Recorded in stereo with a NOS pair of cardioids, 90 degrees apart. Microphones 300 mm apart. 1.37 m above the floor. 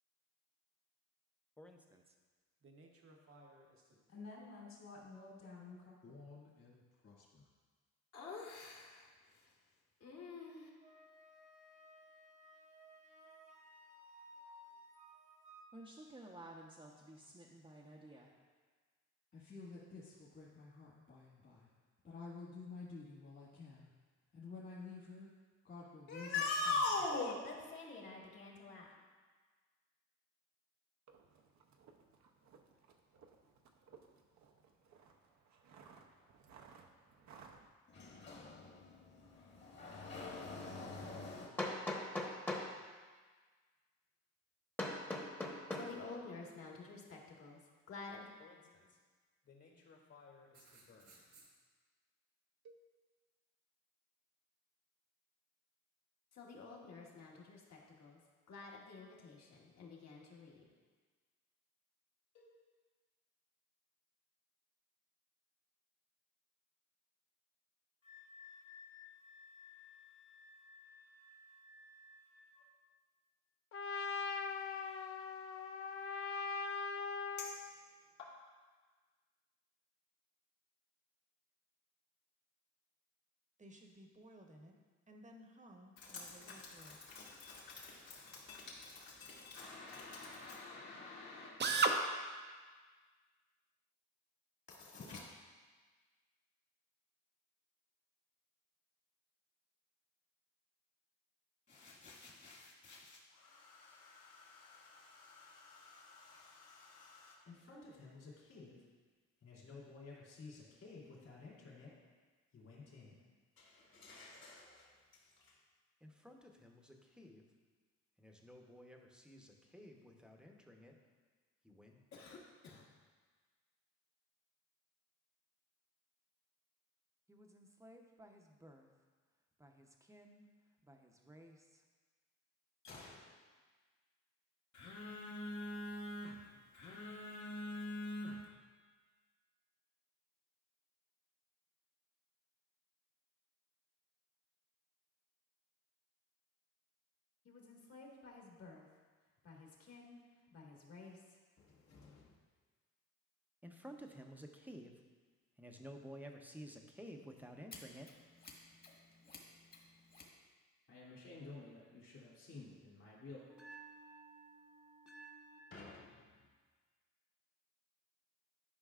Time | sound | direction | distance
1.6 | a man speaking | 10° left | 0.6 m
4.1 | a woman speaking | 60° left | 3 m
6.0 | a man speaking | 50° left | 2.5 m
8.1 | laughter | 55° left | 1.6 m
10.8 | a flute | 25° right | 1.0 m
15.7 | a woman speaking | 20° right | 0.7 m
19.3 | a woman speaking | 40° left | 1.8 m
26.1 | a shout | 65° left | 2.5 m
27.4 | a woman speaking | 40° left | 1.6 m
31.1 | breathing | 65° right | 0.7 m
37.9 | a sliding door | 35° left | 1.6 m
41.6 | hammering | 5° left | 1.1 m
45.7 | a woman speaking | 45° left | 1.6 m
48.4 | a man speaking | 55° left | 2.0 m
50.5 | writing | 70° right | 1.6 m
52.6 | a cowbell | 65° right | 0.6 m
56.3 | a woman speaking | 60° left | 1.8 m
62.4 | a cowbell | 60° left | 2.5 m
68.0 | a flute | 65° left | 3 m
73.7 | a trumpet | 50° left | 0.6 m
77.4 | a clink | 70° left | 1.8 m
83.6 | a woman speaking | 25° right | 1.0 m
86.0 | dripping | 65° left | 2.5 m
89.5 | boiling | 65° left | 2 m
91.6 | a drill | 35° right | 0.7 m
94.7 | writing | 45° left | 2 m
101.7 | crumpling | 35° left | 1.8 m
103.3 | a hair dryer | 60° left | 1.5 m
107.5 | a man speaking | 55° left | 3 m
113.6 | cutlery clinking | 60° left | 3 m
116.0 | a man speaking | 5° right | 0.9 m
122.1 | a cough | 65° left | 1.5 m
127.3 | a woman speaking | 10° right | 0.8 m
132.8 | a gunshot | 45° left | 1.9 m
134.7 | a phone buzzing | 65° left | 1.5 m
147.4 | a woman speaking | 50° left | 1.8 m
151.6 | a cupboard door | 55° left | 1.3 m
153.6 | a man speaking | 5° right | 0.7 m
157.7 | scissors | 30° left | 1.5 m
160.9 | a man speaking | 55° left | 2.5 m
163.5 | a bell | 5° right | 0.9 m
165.7 | dishes clattering | 50° left | 2 m